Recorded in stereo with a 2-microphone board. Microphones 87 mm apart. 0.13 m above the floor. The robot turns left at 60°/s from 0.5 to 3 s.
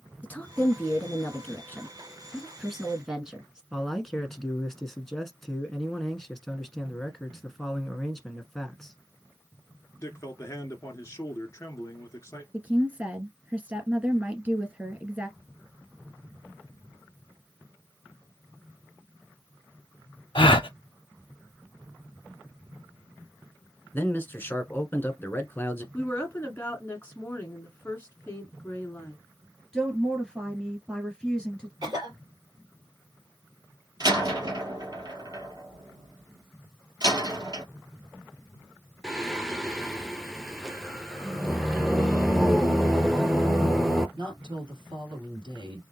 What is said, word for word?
The top pin veered in another direction. Personal adventure. All I care to do is to suggest to anyone anxious to understand the records the following arrangement of facts. Dick felt the hand upon his shoulder trembling with excitement. The king said her stepmother might do with her exactly. Then Mister Sharp opened up the red clouds. We were up and about next morning in the first faint gray light. Don't mortify me by refusing to... Not till the following day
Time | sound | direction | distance
0.2 | a woman speaking | 20° left (ahead or behind) | 1.4 m
3.7 | a man speaking | 5° left (ahead or behind) | 1.1 m
10.0 | a man speaking | 35° left (ahead or behind) | 1.4 m
12.5 | a woman speaking | 20° right (ahead or behind) | 2.5 m
20.4 | a gasp | 70° left (ahead or behind) | 0.6 m
23.9 | a man speaking | 20° left (ahead or behind) | 1.1 m
25.9 | a woman speaking | 20° left (ahead or behind) | 1.1 m
29.7 | a woman speaking | 5° right (ahead or behind) | 1.5 m
31.8 | a cough | 45° right (ahead or behind) | 2.5 m
34.0 | a door slam | 50° right (ahead or behind) | 1.9 m
39.0 | singing | 5° right (ahead or behind) | 0.9 m
44.2 | a woman speaking | 60° right (ahead or behind) | 3 m